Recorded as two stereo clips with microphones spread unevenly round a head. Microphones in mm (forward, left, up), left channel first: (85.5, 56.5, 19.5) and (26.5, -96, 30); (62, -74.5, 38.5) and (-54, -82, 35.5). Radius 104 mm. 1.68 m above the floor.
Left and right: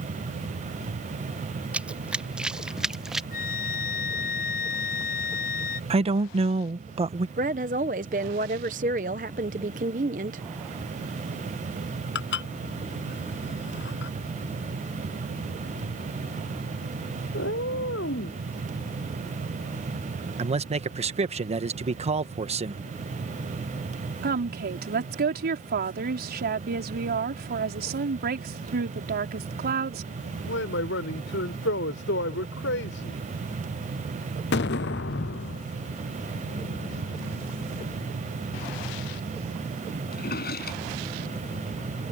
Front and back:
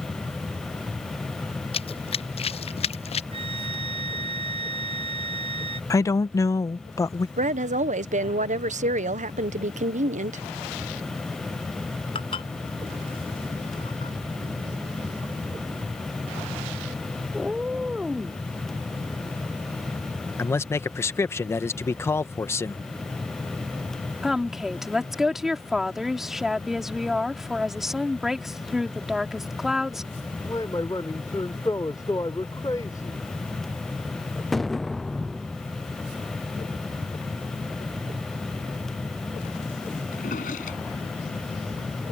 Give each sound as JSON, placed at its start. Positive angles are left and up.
{"t": 1.7, "sound": "running footsteps", "azimuth_deg": -30}
{"t": 3.3, "sound": "a flute", "azimuth_deg": 125}
{"t": 5.9, "sound": "a woman speaking", "azimuth_deg": -60}
{"t": 7.4, "sound": "a woman speaking", "azimuth_deg": -165}
{"t": 12.2, "sound": "dishes clattering", "azimuth_deg": 70}
{"t": 17.3, "sound": "a cat meowing", "azimuth_deg": 95}
{"t": 20.4, "sound": "a man speaking", "azimuth_deg": -60}
{"t": 24.2, "sound": "a woman speaking", "azimuth_deg": -90}
{"t": 30.4, "sound": "a man speaking", "azimuth_deg": 80}
{"t": 34.5, "sound": "an explosion", "azimuth_deg": 95}
{"t": 40.1, "sound": "a drawer", "azimuth_deg": 45}